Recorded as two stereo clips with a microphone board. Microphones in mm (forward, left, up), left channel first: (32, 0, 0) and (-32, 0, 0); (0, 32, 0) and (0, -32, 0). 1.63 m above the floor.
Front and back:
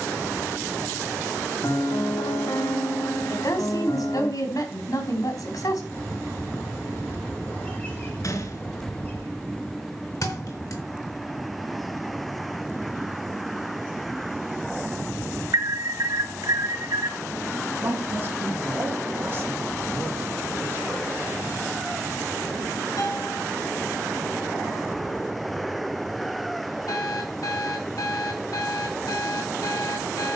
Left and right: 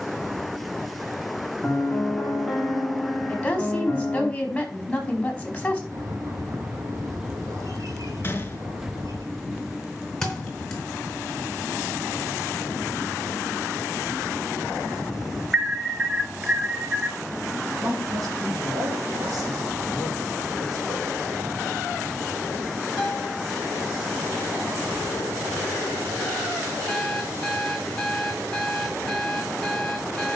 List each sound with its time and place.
1.6 s a piano: straight ahead, 2.5 m
3.3 s a woman speaking: 15° left, 5 m
5.9 s a bird: 60° right, 3.5 m
8.2 s a gunshot: 30° left, 2.5 m
10.2 s a thud: 5° left, 3.5 m
15.5 s an alarm: 170° right, 1.5 m
17.8 s a man speaking: 120° right, 4 m
23.0 s a guitar: 10° right, 5.5 m
26.9 s an alarm clock: 10° left, 3 m